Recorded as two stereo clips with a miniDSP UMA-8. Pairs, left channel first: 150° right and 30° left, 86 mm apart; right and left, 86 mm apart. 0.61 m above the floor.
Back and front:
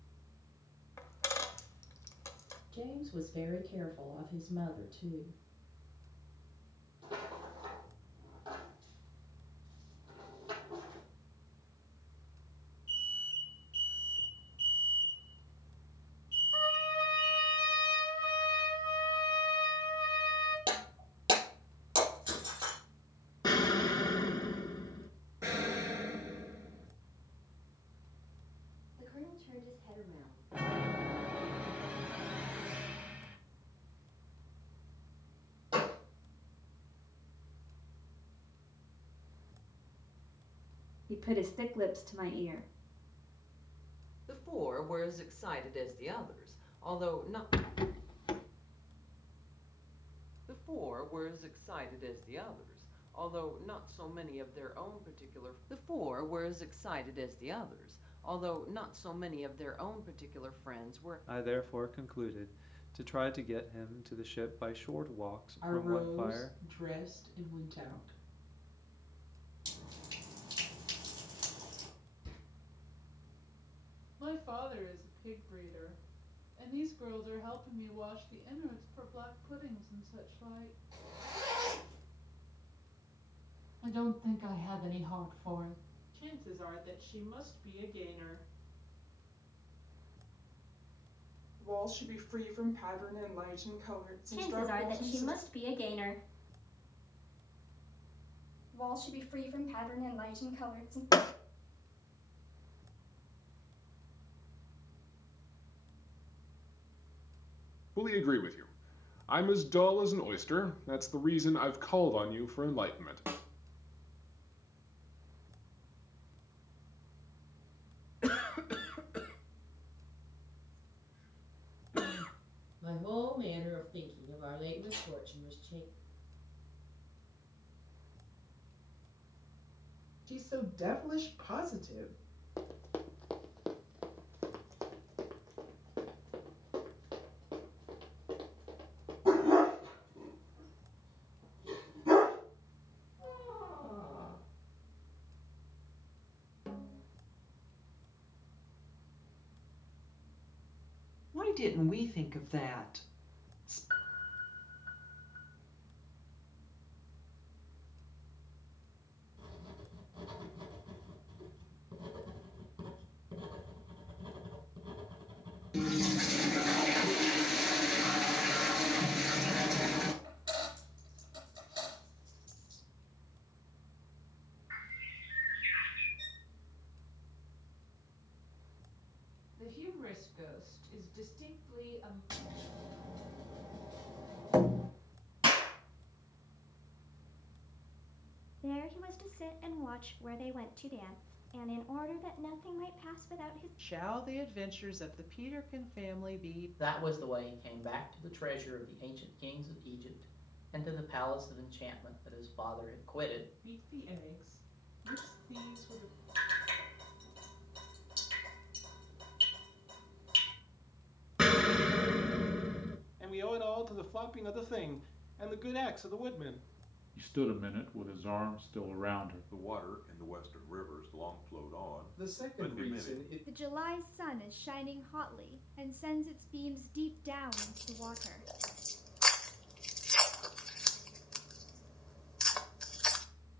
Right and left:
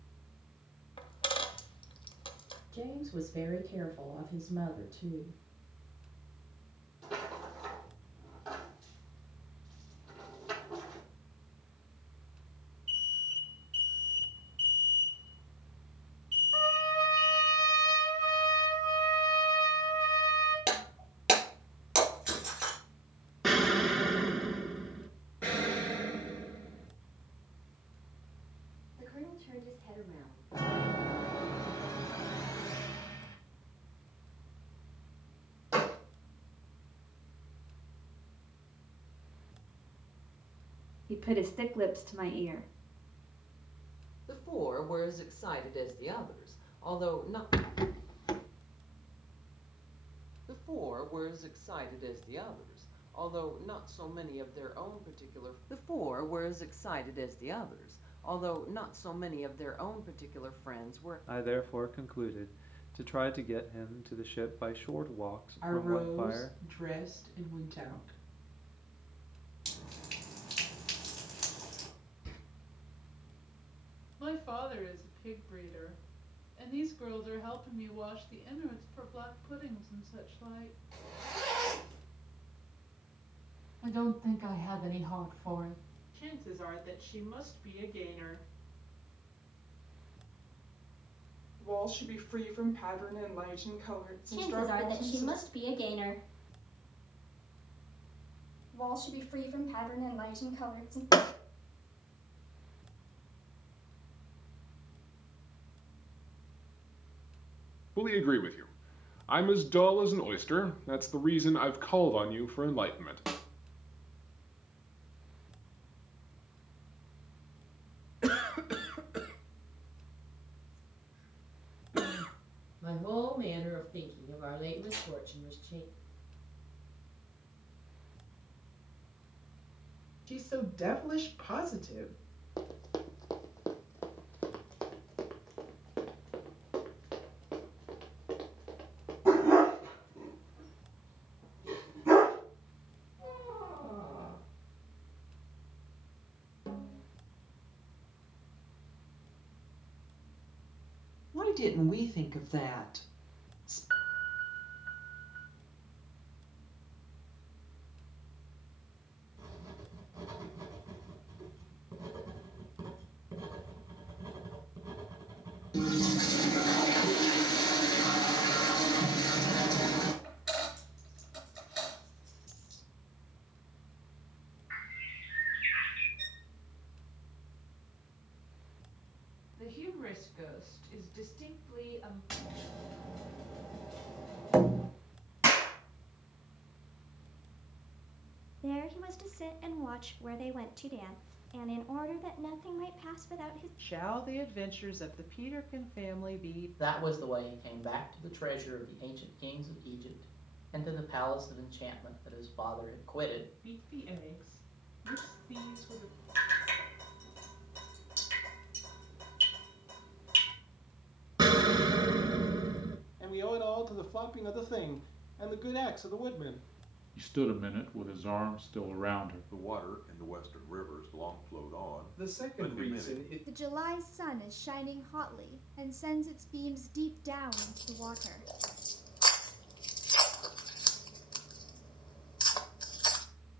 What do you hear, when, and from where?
1.0 s a dropped coin: 90° right, 0.6 m
2.7 s a woman speaking: 35° left, 2 m
7.0 s a rattle: 5° left, 5.5 m
12.9 s an alarm: 5° left, 5.5 m
16.5 s a trumpet: 130° right, 1.2 m
20.7 s breaking glass: 10° left, 4 m
23.4 s an explosion: straight behind, 0.9 m
25.4 s an explosion: 20° right, 2.5 m
29.0 s a woman speaking: 20° left, 4 m
30.5 s a chime: 45° right, 1.2 m
35.7 s a gunshot: 20° left, 4.5 m
41.1 s a woman speaking: 30° left, 1.3 m
44.3 s a woman speaking: 70° right, 1.6 m
47.5 s a rattle: 125° right, 0.6 m
50.5 s a woman speaking: 100° left, 1.0 m
55.7 s a woman speaking: 45° right, 0.7 m
61.3 s a man speaking: 60° right, 0.6 m
65.6 s a woman speaking: 20° left, 5 m
69.7 s dripping: straight ahead, 4.5 m
72.2 s a door slam: 15° left, 5 m
74.2 s a woman speaking: 5° right, 3 m
80.9 s a zipper: 5° right, 4 m
83.8 s a woman speaking: 30° left, 5 m
86.1 s a woman speaking: 15° left, 5 m
91.6 s a woman speaking: 15° right, 3 m
94.3 s a woman speaking: 80° right, 2 m
98.7 s a woman speaking: 110° right, 2.5 m
101.1 s a gunshot: 120° right, 0.5 m
108.0 s a man speaking: 140° right, 0.6 m
113.3 s a snare drum: 5° left, 0.6 m
118.2 s a cough: 165° left, 0.7 m
122.8 s a woman speaking: 25° left, 5 m
124.8 s tearing paper: 30° left, 3.5 m
130.3 s a woman speaking: 5° right, 3 m
132.6 s running footsteps: 110° right, 1.0 m; by 139.2 s 15° left, 3.5 m
139.2 s a dog barking: 25° left, 4.5 m
143.2 s a squeak: 120° right, 3 m
146.7 s a snare drum: 60° right, 1.2 m
151.3 s a woman speaking: 80° right, 1.5 m
153.9 s a piano: straight behind, 1.7 m
159.4 s writing: 40° left, 2.5 m
165.7 s a toilet flushing: 55° right, 1.5 m
170.2 s a dropped coin: 5° left, 4.5 m
174.7 s a bird: 10° right, 4 m
176.2 s a violin: 20° left, 3.5 m
179.6 s a woman speaking: 5° right, 4 m
182.3 s tapping: 5° right, 2.5 m
185.4 s a clap: 30° left, 4 m
188.6 s a woman speaking: 165° left, 0.9 m
193.8 s a woman speaking: 45° right, 0.9 m
196.8 s a man speaking: 120° right, 2 m
203.6 s a woman speaking: 15° right, 4 m
205.1 s dripping: 25° left, 5 m
211.4 s an explosion: 110° left, 0.9 m
213.2 s a man speaking: 70° right, 1.0 m
217.2 s a man speaking: 30° left, 0.8 m
219.5 s a man speaking: 115° right, 1.1 m
222.2 s a man speaking: 20° left, 3 m
223.5 s a woman speaking: 85° left, 0.6 m
227.5 s tearing paper: 70° right, 0.6 m